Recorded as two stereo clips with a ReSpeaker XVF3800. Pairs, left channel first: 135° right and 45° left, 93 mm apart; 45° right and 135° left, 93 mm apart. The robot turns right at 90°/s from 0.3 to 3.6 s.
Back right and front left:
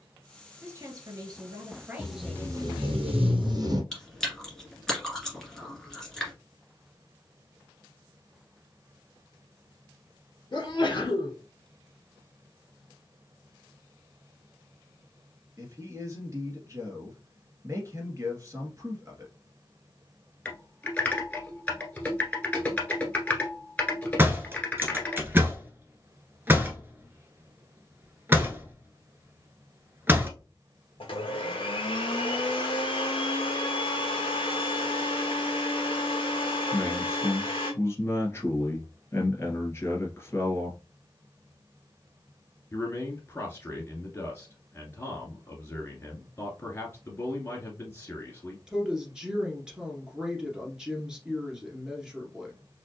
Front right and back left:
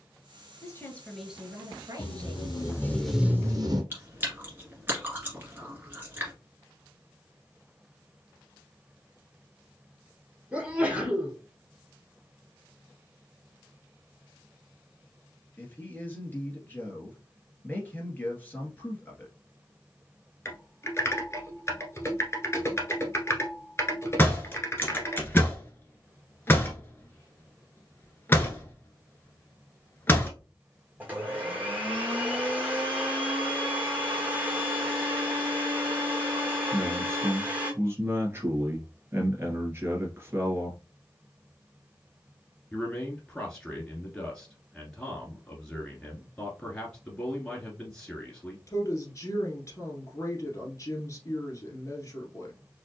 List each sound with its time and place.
0.6 s a woman speaking: 10° right, 1.4 m; by 2.6 s 170° left, 1.4 m
2.0 s tape being pulled: 55° right, 1.1 m; by 3.8 s 90° left, 1.1 m
3.9 s chewing: 150° left, 1.6 m
10.5 s a sneeze: 150° right, 2.5 m
15.6 s a man speaking: 15° left, 1.8 m
20.4 s typing on a keyboard: 75° right, 1.4 m
24.2 s a door slam: straight ahead, 1.1 m
31.0 s a blender: 155° right, 1.5 m
36.7 s a man speaking: straight behind, 1.6 m
42.7 s a man speaking: 115° right, 1.2 m
48.7 s a woman speaking: 35° right, 1.5 m